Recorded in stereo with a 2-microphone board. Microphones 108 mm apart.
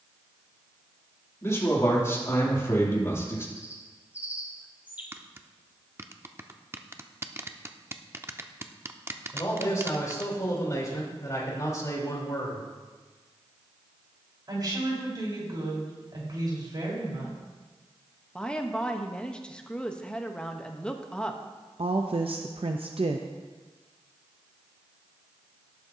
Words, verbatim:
Miss Robarts, I am afraid you must excuse In all this, I was so full of amazement that I could not say one word. I'm sure it would do you good and please us very much. All this the prince did.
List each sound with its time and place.
1.4 s a man speaking: 25° left (ahead or behind), 2.5 m
3.6 s a bird: 15° right (ahead or behind), 1.8 m
5.1 s tapping: 25° right (ahead or behind), 0.6 m
9.3 s a man speaking: 35° left (ahead or behind), 3.5 m
14.5 s a woman speaking: 45° right (ahead or behind), 4.5 m
18.4 s a woman speaking: 10° left (ahead or behind), 0.9 m
21.8 s a woman speaking: 65° right (ahead or behind), 0.6 m